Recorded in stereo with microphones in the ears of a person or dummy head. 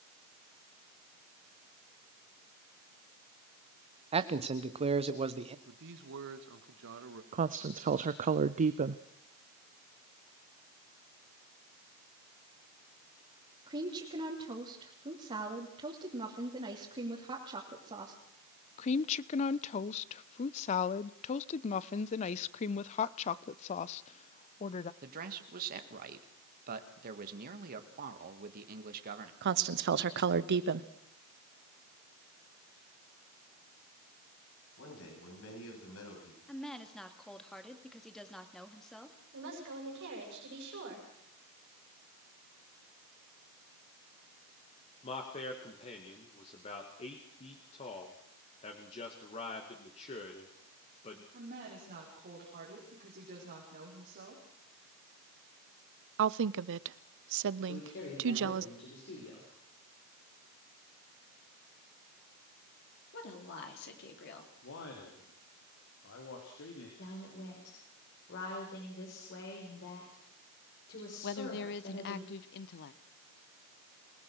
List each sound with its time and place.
4.1 s a man speaking: 35° right (ahead or behind), 1.0 m
5.7 s a man speaking: 70° right (ahead or behind), 1.8 m
7.3 s a woman speaking: 40° right (ahead or behind), 0.6 m
13.7 s a woman speaking: 30° right (ahead or behind), 2.5 m
18.8 s a woman speaking: 40° left (ahead or behind), 0.8 m
25.0 s a man speaking: 50° right (ahead or behind), 1.8 m
29.4 s a woman speaking: 60° right (ahead or behind), 0.9 m
34.8 s a man speaking: 80° left, 9.5 m
36.5 s a woman speaking: 5° left (ahead or behind), 2.5 m
39.3 s a woman speaking: 75° right (ahead or behind), 6.5 m
45.0 s a man speaking: 35° left (ahead or behind), 2 m
51.3 s a woman speaking: 50° right (ahead or behind), 5 m
56.2 s a woman speaking: 70° right (ahead or behind), 0.7 m
57.6 s a man speaking: 70° left (ahead or behind), 5.5 m
63.1 s a woman speaking: 60° left (ahead or behind), 3.5 m
64.6 s a man speaking: 70° left (ahead or behind), 3 m
67.0 s a woman speaking: 70° left (ahead or behind), 6 m
71.2 s a woman speaking: 60° left (ahead or behind), 1.1 m